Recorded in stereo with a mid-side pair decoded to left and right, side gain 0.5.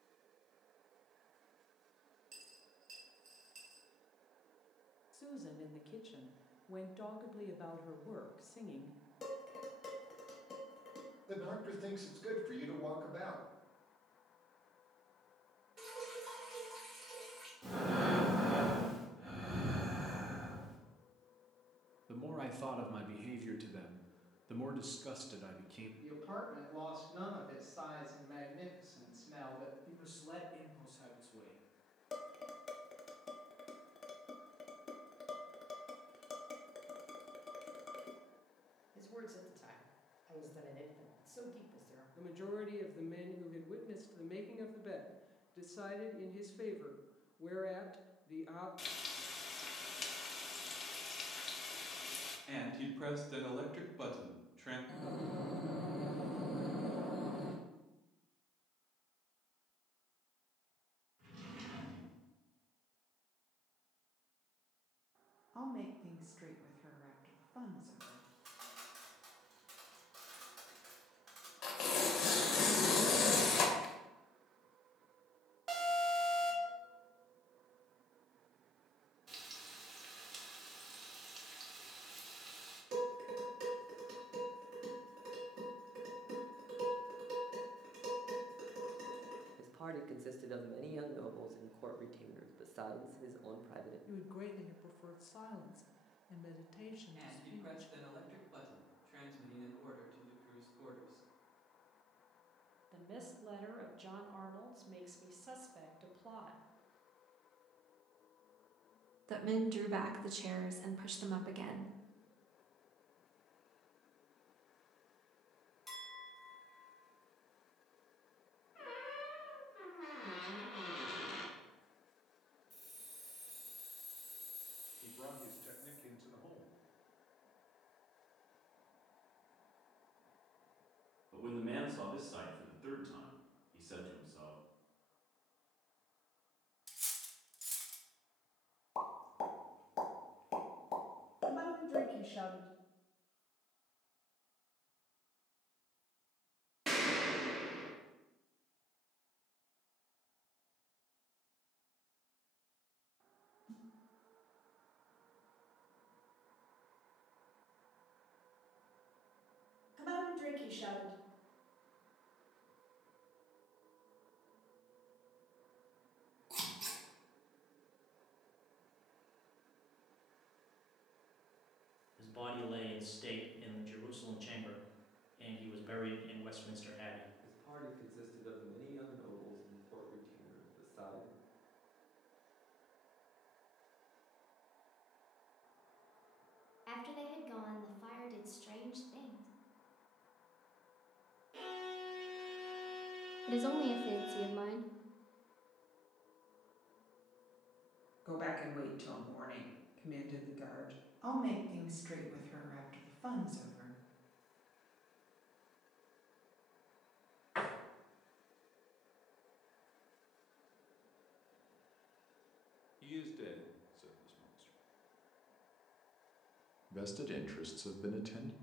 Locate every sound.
2.3 s a dropped coin: 60° right, 1.3 m
5.1 s a woman speaking: 35° left, 0.7 m
9.2 s dishes clattering: 40° left, 1.2 m
11.3 s a man speaking: 25° right, 1.8 m
15.8 s dripping: 35° right, 1.9 m
17.6 s breathing: 15° right, 1.8 m
22.1 s a man speaking: 25° right, 0.5 m
26.0 s a woman speaking: 20° right, 1.9 m
29.9 s a man speaking: 25° left, 1.6 m
32.1 s dishes clattering: 35° left, 0.5 m
39.0 s a man speaking: 15° left, 1.1 m
42.1 s a woman speaking: 30° left, 0.7 m
48.8 s frying: 40° left, 0.6 m
52.5 s a man speaking: 20° right, 1.2 m
54.9 s breathing: 20° left, 1.9 m
61.2 s a drawer: 70° right, 1.7 m
65.5 s a woman speaking: 15° right, 0.5 m
68.0 s a dropped coin: 35° right, 1.9 m
71.6 s tearing paper: 60° left, 0.6 m
75.7 s an alarm: 30° right, 1.0 m
79.3 s frying: 30° right, 0.8 m
82.9 s dishes clattering: 65° right, 1.6 m
89.6 s a man speaking: 55° right, 0.5 m
94.1 s a woman speaking: 55° left, 0.6 m
97.2 s a man speaking: 50° right, 1.4 m
102.9 s a woman speaking: 40° right, 0.8 m
109.3 s a woman speaking: 70° right, 0.6 m
115.9 s a clink: 10° left, 1.7 m
118.8 s a squeak: 50° left, 1.2 m
122.7 s keys jangling: 10° left, 1.7 m
125.0 s a man speaking: straight ahead, 2.0 m
131.3 s a man speaking: 45° right, 1.6 m
136.9 s cutlery clinking: straight ahead, 0.6 m
138.9 s a pop: 60° left, 0.8 m
141.5 s a woman speaking: 45° left, 1.4 m
146.9 s an explosion: 20° right, 1.6 m
153.7 s a snare drum: 20° left, 1.7 m
160.0 s a woman speaking: 55° right, 1.7 m
166.5 s scissors: 35° right, 1.2 m
172.2 s a man speaking: 15° left, 1.3 m
177.4 s a man speaking: 65° right, 1.4 m
186.9 s a woman speaking: 20° left, 1.0 m
191.5 s a violin: 45° right, 1.0 m
193.5 s a woman speaking: 10° right, 0.5 m
198.2 s a woman speaking: 50° left, 0.9 m
201.2 s a woman speaking: 25° right, 1.7 m
207.6 s a door slam: 40° left, 1.8 m
213.0 s a man speaking: 50° left, 0.6 m
216.9 s a man speaking: 15° left, 0.6 m